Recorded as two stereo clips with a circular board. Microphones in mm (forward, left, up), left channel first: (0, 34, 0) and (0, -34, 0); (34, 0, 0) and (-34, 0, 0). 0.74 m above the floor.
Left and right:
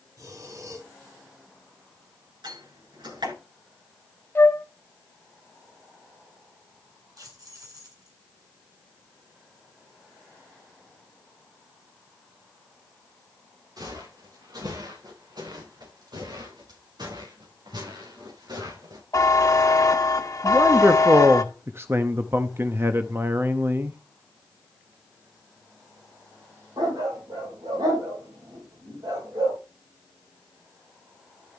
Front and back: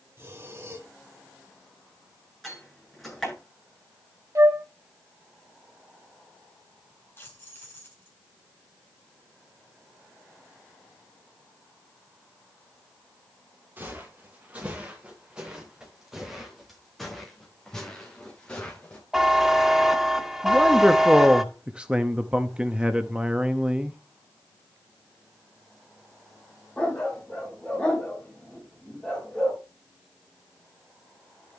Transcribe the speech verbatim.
"Wonderful!" exclaimed the Pumpkinhead admiringly.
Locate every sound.
0.2 s breathing: 125° right, 2 m
2.4 s a door slam: 85° right, 9.5 m
4.3 s a flute: 145° left, 0.9 m
7.2 s keys jangling: 60° right, 4 m
13.8 s footsteps: 115° right, 5.5 m; by 19.0 s 70° right, 5.5 m
19.1 s a buzzer: 95° left, 1.5 m
20.4 s a man speaking: 110° right, 0.7 m
26.8 s a dog barking: 75° right, 9 m